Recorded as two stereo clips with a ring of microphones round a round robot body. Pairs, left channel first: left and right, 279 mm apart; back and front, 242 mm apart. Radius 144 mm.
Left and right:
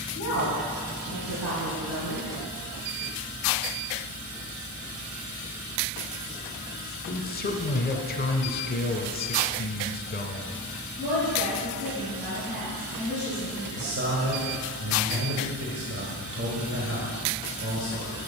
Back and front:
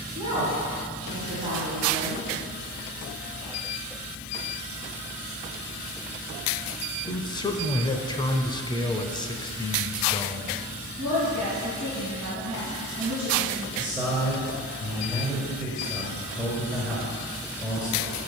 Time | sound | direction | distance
0.1 | a woman speaking | 75° right | 3 m
7.1 | a man speaking | 120° left | 1.0 m
11.0 | a woman speaking | 40° right | 4 m
13.8 | a man speaking | 85° right | 1.7 m